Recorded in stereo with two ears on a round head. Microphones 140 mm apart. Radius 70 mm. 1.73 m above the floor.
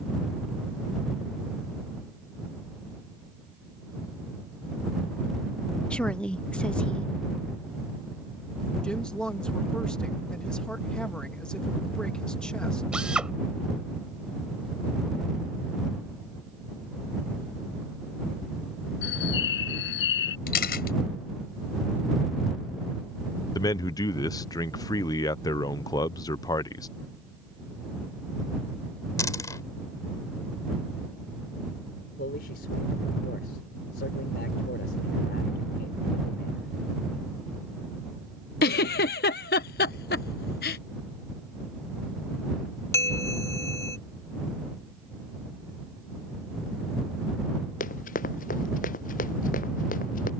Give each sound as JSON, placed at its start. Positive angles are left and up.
{"t": 5.9, "sound": "a woman speaking", "side_deg": 5}
{"t": 8.8, "sound": "a woman speaking", "side_deg": 5}
{"t": 12.9, "sound": "a drill", "side_deg": -5}
{"t": 19.0, "sound": "a bird", "side_deg": 85}
{"t": 20.5, "sound": "a camera shutter", "side_deg": 70}
{"t": 23.6, "sound": "a man speaking", "side_deg": 25}
{"t": 29.2, "sound": "a dropped coin", "side_deg": 20}
{"t": 32.2, "sound": "a man speaking", "side_deg": 70}
{"t": 38.6, "sound": "a giggle", "side_deg": 65}
{"t": 42.9, "sound": "a bell", "side_deg": 20}
{"t": 47.8, "sound": "running footsteps", "side_deg": 55}